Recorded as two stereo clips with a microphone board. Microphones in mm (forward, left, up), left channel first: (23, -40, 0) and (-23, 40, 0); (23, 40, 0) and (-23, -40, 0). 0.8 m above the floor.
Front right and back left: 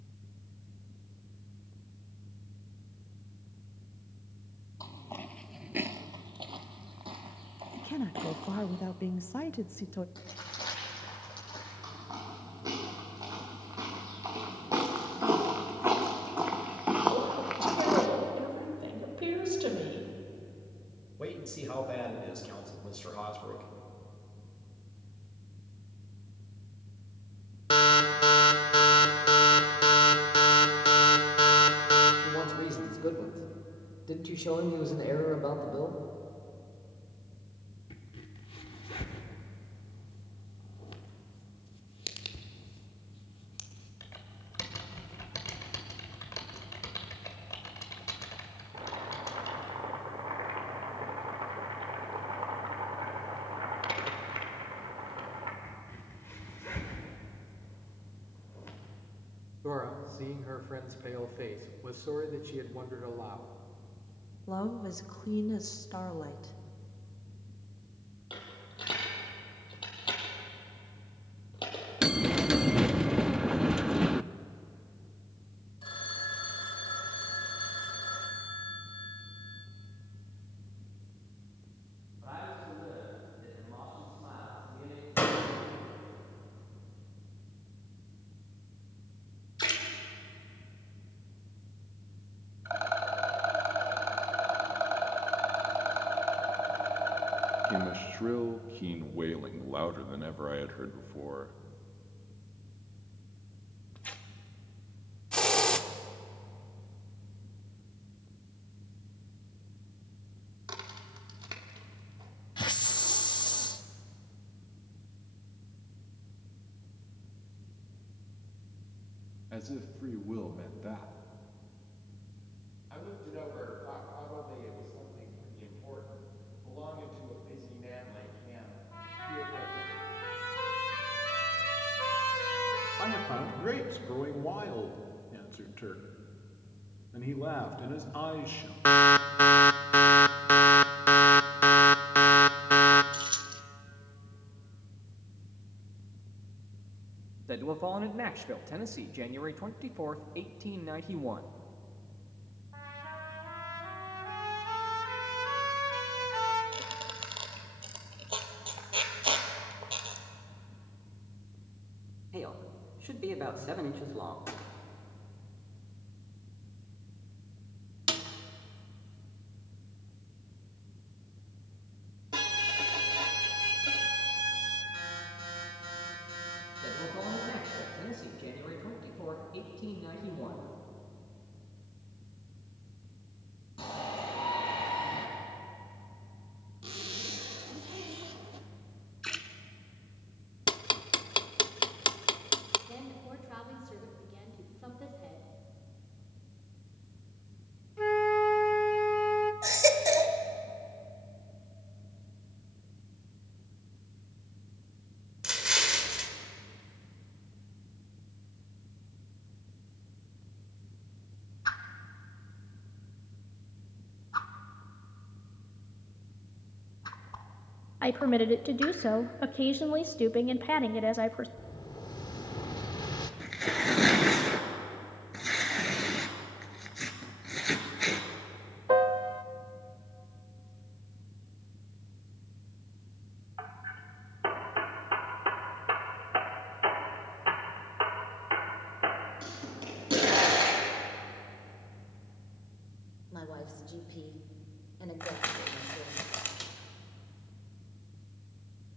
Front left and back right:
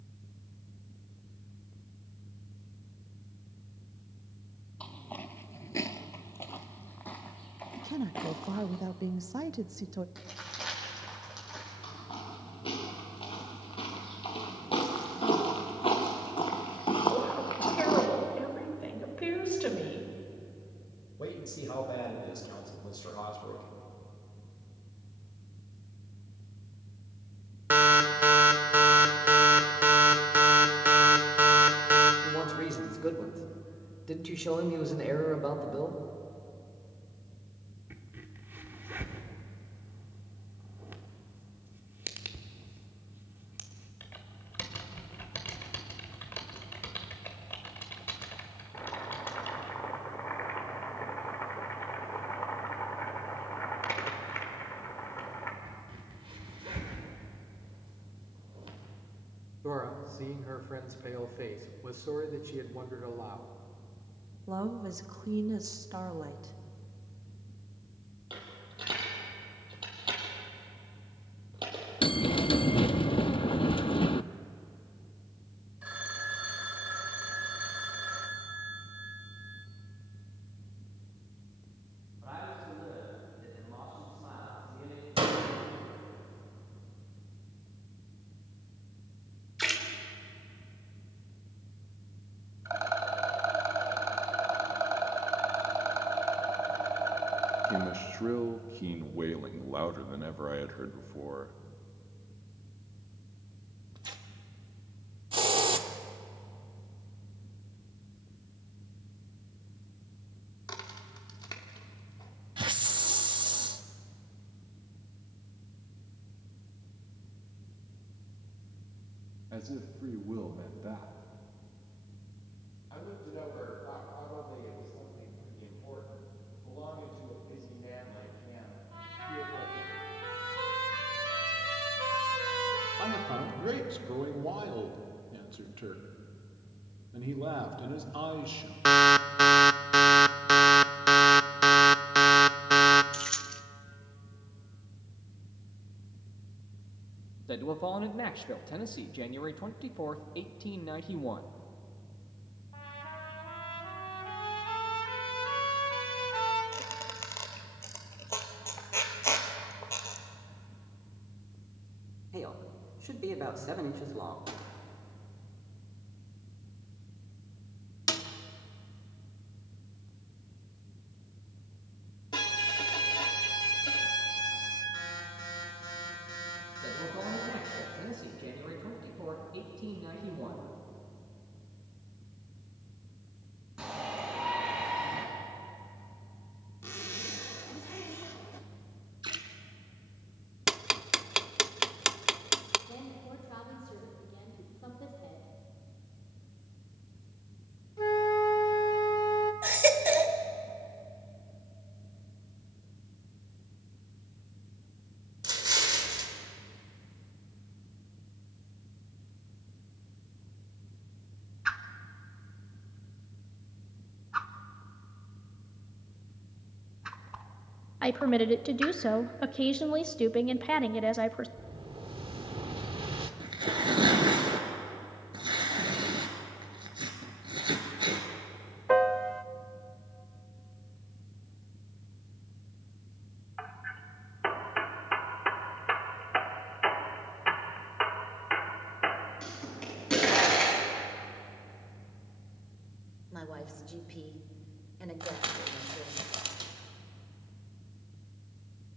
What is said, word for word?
I cannot go far without being sighted, Cito... Everything appears to me. Wait and see how bad it is, Council Mister Hawksbrook. He wants reasons, good ones. Didn't you show him he was in error about the bill? Dora, seeing her friend's pale face, was sorry that she had wondered aloud. Love is clean as starlight. Came a shrill, keen wailing, louder than ever I had heard before. As if free will meant that. I looked it over, thought probably it was something pretty important, belonging to a busy man like him. I have found grapes growing wild, answered Turk. And he laughed, and his eyes shone. Said to have fallen at Nashville, Tennessee, January twenty-fourth, eighteen ninety-one. Hail. Should be about seven inches long. Said to have fallen at Nashville, Tennessee, January twenty-fourth, eighteen ninety-one. Then the poor traveling servant began to thump his head. I permitted it to do so, occasionally stooping and patting it as I pursued. My wife's G P and a desk in this room.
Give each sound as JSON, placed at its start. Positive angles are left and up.
{"t": 4.8, "sound": "footsteps", "azimuth_deg": -15, "distance_m": 1.5}
{"t": 7.8, "sound": "a woman speaking", "azimuth_deg": -110, "distance_m": 0.6}
{"t": 10.2, "sound": "crumpling", "azimuth_deg": -35, "distance_m": 9.5}
{"t": 11.8, "sound": "footsteps", "azimuth_deg": 75, "distance_m": 6.5}
{"t": 17.1, "sound": "a woman speaking", "azimuth_deg": 135, "distance_m": 3.5}
{"t": 21.2, "sound": "a man speaking", "azimuth_deg": 20, "distance_m": 3.5}
{"t": 27.7, "sound": "an alarm", "azimuth_deg": -55, "distance_m": 2.0}
{"t": 32.2, "sound": "a man speaking", "azimuth_deg": -25, "distance_m": 3.0}
{"t": 37.9, "sound": "a crack", "azimuth_deg": -55, "distance_m": 1.5}
{"t": 44.0, "sound": "typing on a keyboard", "azimuth_deg": -5, "distance_m": 2.0}
{"t": 48.7, "sound": "boiling", "azimuth_deg": 120, "distance_m": 2.5}
{"t": 55.6, "sound": "a crack", "azimuth_deg": -120, "distance_m": 4.0}
{"t": 59.6, "sound": "a man speaking", "azimuth_deg": 180, "distance_m": 2.0}
{"t": 64.5, "sound": "a woman speaking", "azimuth_deg": -90, "distance_m": 1.2}
{"t": 68.3, "sound": "a dropped coin", "azimuth_deg": -90, "distance_m": 5.0}
{"t": 72.0, "sound": "a bell", "azimuth_deg": 40, "distance_m": 0.5}
{"t": 75.8, "sound": "a phone ringing", "azimuth_deg": -45, "distance_m": 2.5}
{"t": 82.2, "sound": "a man speaking", "azimuth_deg": 175, "distance_m": 7.0}
{"t": 85.2, "sound": "a door slam", "azimuth_deg": -125, "distance_m": 3.0}
{"t": 89.6, "sound": "a splash", "azimuth_deg": -30, "distance_m": 3.0}
{"t": 92.7, "sound": "a rattle", "azimuth_deg": 180, "distance_m": 2.5}
{"t": 97.7, "sound": "a man speaking", "azimuth_deg": -175, "distance_m": 1.0}
{"t": 104.0, "sound": "tearing paper", "azimuth_deg": -130, "distance_m": 1.2}
{"t": 105.3, "sound": "a hiss", "azimuth_deg": -140, "distance_m": 1.0}
{"t": 110.6, "sound": "a crack", "azimuth_deg": 95, "distance_m": 2.0}
{"t": 112.6, "sound": "a hiss", "azimuth_deg": -90, "distance_m": 0.7}
{"t": 119.5, "sound": "a man speaking", "azimuth_deg": -150, "distance_m": 1.4}
{"t": 122.9, "sound": "a woman speaking", "azimuth_deg": 30, "distance_m": 4.5}
{"t": 128.9, "sound": "a trumpet", "azimuth_deg": -115, "distance_m": 9.5}
{"t": 133.0, "sound": "a man speaking", "azimuth_deg": -120, "distance_m": 2.0}
{"t": 138.8, "sound": "an alarm", "azimuth_deg": -30, "distance_m": 0.6}
{"t": 143.1, "sound": "keys jangling", "azimuth_deg": 140, "distance_m": 0.6}
{"t": 147.5, "sound": "a man speaking", "azimuth_deg": 70, "distance_m": 1.1}
{"t": 152.7, "sound": "a trumpet", "azimuth_deg": 70, "distance_m": 3.0}
{"t": 156.7, "sound": "a squeak", "azimuth_deg": 120, "distance_m": 2.0}
{"t": 162.3, "sound": "a man speaking", "azimuth_deg": -175, "distance_m": 2.5}
{"t": 164.5, "sound": "a gunshot", "azimuth_deg": -120, "distance_m": 2.5}
{"t": 168.1, "sound": "a snare drum", "azimuth_deg": 105, "distance_m": 1.2}
{"t": 172.3, "sound": "a violin", "azimuth_deg": 90, "distance_m": 2.0}
{"t": 174.9, "sound": "an alarm", "azimuth_deg": 100, "distance_m": 7.0}
{"t": 176.8, "sound": "a man speaking", "azimuth_deg": -90, "distance_m": 7.5}
{"t": 183.8, "sound": "a shout", "azimuth_deg": -40, "distance_m": 7.0}
{"t": 186.8, "sound": "a zipper", "azimuth_deg": 120, "distance_m": 1.4}
{"t": 189.2, "sound": "a splash", "azimuth_deg": -145, "distance_m": 1.6}
{"t": 190.7, "sound": "ticking", "azimuth_deg": -35, "distance_m": 0.5}
{"t": 192.9, "sound": "a woman speaking", "azimuth_deg": 35, "distance_m": 2.0}
{"t": 198.0, "sound": "a flute", "azimuth_deg": 20, "distance_m": 1.2}
{"t": 199.6, "sound": "a baby crying", "azimuth_deg": 170, "distance_m": 1.5}
{"t": 205.4, "sound": "an explosion", "azimuth_deg": -160, "distance_m": 2.5}
{"t": 211.7, "sound": "a whoosh", "azimuth_deg": -40, "distance_m": 1.2}
{"t": 218.0, "sound": "a woman speaking", "azimuth_deg": -15, "distance_m": 0.5}
{"t": 221.6, "sound": "an explosion", "azimuth_deg": -100, "distance_m": 1.1}
{"t": 223.4, "sound": "tearing paper", "azimuth_deg": -150, "distance_m": 2.5}
{"t": 228.9, "sound": "a piano", "azimuth_deg": 145, "distance_m": 0.8}
{"t": 233.6, "sound": "hammering", "azimuth_deg": 145, "distance_m": 1.7}
{"t": 239.4, "sound": "a pop", "azimuth_deg": 140, "distance_m": 9.0}
{"t": 243.3, "sound": "a woman speaking", "azimuth_deg": -25, "distance_m": 2.5}
{"t": 245.2, "sound": "crumpling", "azimuth_deg": -130, "distance_m": 2.0}
{"t": 246.6, "sound": "a snare drum", "azimuth_deg": -150, "distance_m": 2.5}